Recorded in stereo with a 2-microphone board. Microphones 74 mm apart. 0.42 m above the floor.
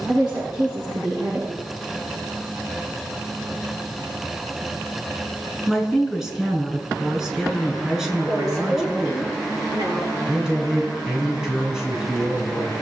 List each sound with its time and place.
0.1 s a woman speaking: 75° right (ahead or behind), 7 m
5.7 s a woman speaking: 10° right (ahead or behind), 5.5 m
8.3 s a woman speaking: 55° right (ahead or behind), 8.5 m
10.2 s a man speaking: 15° right (ahead or behind), 5.5 m